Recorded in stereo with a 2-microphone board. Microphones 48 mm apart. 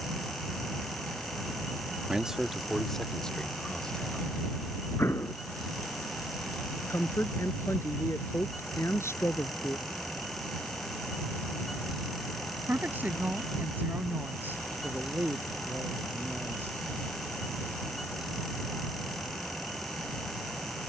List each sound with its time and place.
2.1 s a man speaking: 20° right (ahead or behind); by 4.4 s 20° left (ahead or behind)
5.0 s an explosion: 60° left (ahead or behind)
6.8 s a woman speaking: 65° left (ahead or behind)
12.7 s a woman speaking: 40° right (ahead or behind)
14.8 s a man speaking: 45° right (ahead or behind)